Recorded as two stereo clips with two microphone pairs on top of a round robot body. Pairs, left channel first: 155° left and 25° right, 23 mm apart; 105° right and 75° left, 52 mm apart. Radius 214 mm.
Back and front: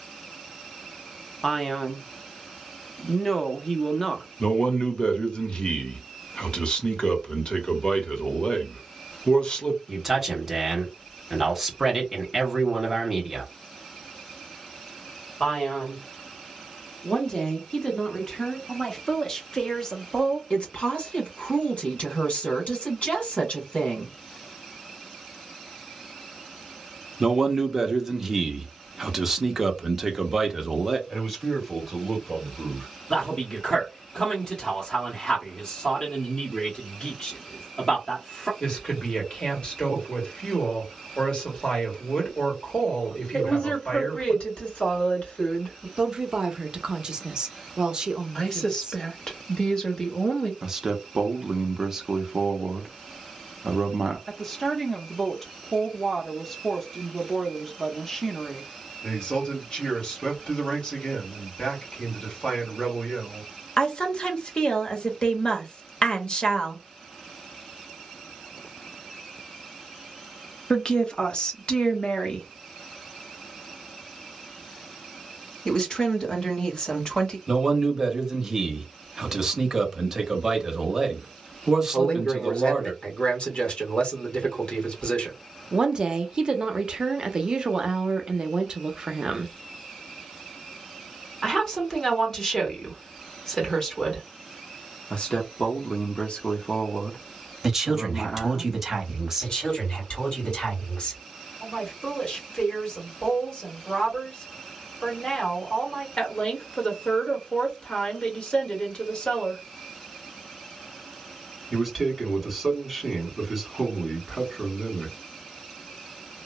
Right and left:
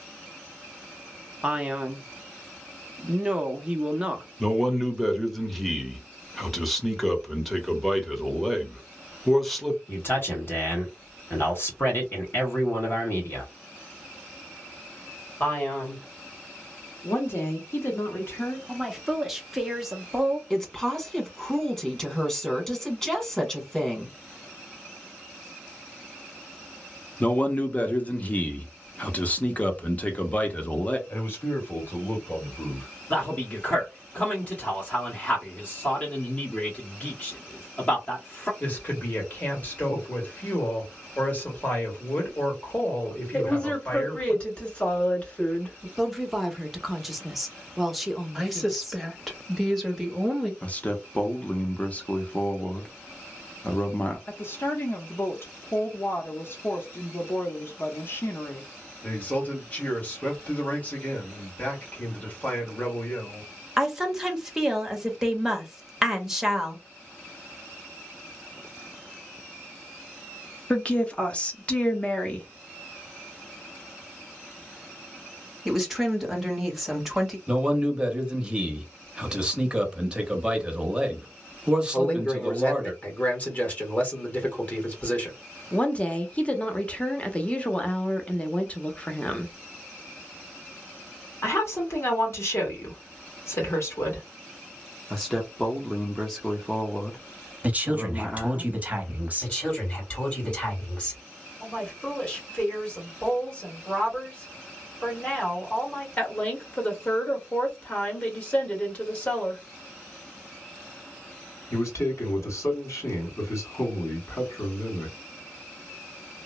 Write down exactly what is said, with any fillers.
Ion. No, he will not. No one knew better than he how to sneak up and take a bite at a leg, or slip. You touch him, Dan, and I'll spread it in every one of our media. Ion. One day, he did not return. Oh, my foolish fears of Bull. It's positive cruelty to her, sir, to suggest such a thing. No one knew better than he how to sneak up and take a bite at a leg. I was fearful to look on the brood. That'll be G'Kar, coming to tell us how unhappy his sodden and inebriated geekship is about that fr- This could be a camp stove with fuel, or a supply of wood or coal if you it have a fire. It was appropriated to solid food. Don't revive her to consciousness while she only I thinks. Suspect these are the only... I step boldly and briskly forward. I rub my... At the starting of the boat, cold water was forced into the boilers by the machinery. The exultant cheer swept through the ranks again, and back came the defiant rebel yell. I sometimes feel as if they must and shall. Forgive us, dear Mary. It was trimmed underneath some twenty... No one knew better than he how to sneak up and take a bite at a leg, or slip into the larder. At Graham's suggestion lessened the difficulty of his position. One day, he did not return at the usual hour, and they went to look for him. I have something I want to show you, said Hurstwood. I stepped boldly and briskly forward. The children have told you the tidings. The children have told you the tidings. All my foolish fears of bulls and robbers. For now, all my... At length, for the third or fourth time, they descended into the cellar. He was taken with a sudden shame of his homely patronymic.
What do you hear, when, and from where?
1.4 s a man speaking: 90° left, 0.9 m
4.4 s a man speaking: 155° left, 1.2 m
9.9 s a man speaking: 105° right, 1.7 m
15.4 s a man speaking: 160° right, 2 m
17.0 s a woman speaking: 140° right, 1.1 m
18.7 s a woman speaking: 125° left, 1.0 m
20.5 s a woman speaking: 170° left, 1.5 m
27.2 s a man speaking: 75° right, 1.0 m
31.1 s a man speaking: 120° right, 1.7 m
33.1 s a man speaking: 155° right, 1.6 m
38.6 s a woman speaking: 165° right, 1.7 m
43.3 s a woman speaking: 175° right, 2 m
46.0 s a woman speaking: straight ahead, 1.0 m
48.4 s a woman speaking: 150° left, 1.3 m
50.6 s a man speaking: 60° right, 0.9 m
54.3 s a woman speaking: 125° right, 1.0 m
59.0 s a man speaking: 165° right, 1.7 m
63.8 s a woman speaking: 140° left, 1.2 m
70.7 s a woman speaking: 175° right, 1.0 m
75.7 s a woman speaking: 145° left, 1.4 m
77.5 s a man speaking: 30° left, 1.1 m
81.9 s a man speaking: 170° right, 1.4 m
85.7 s a woman speaking: 45° right, 0.9 m
91.4 s a woman speaking: 140° right, 1.6 m
95.1 s a man speaking: 160° left, 1.0 m
97.6 s a woman speaking: 45° left, 1.1 m
99.4 s a woman speaking: 165° right, 2 m
101.6 s a woman speaking: 175° right, 1.8 m
106.2 s a woman speaking: 165° right, 1.6 m
111.7 s a man speaking: 120° right, 1.9 m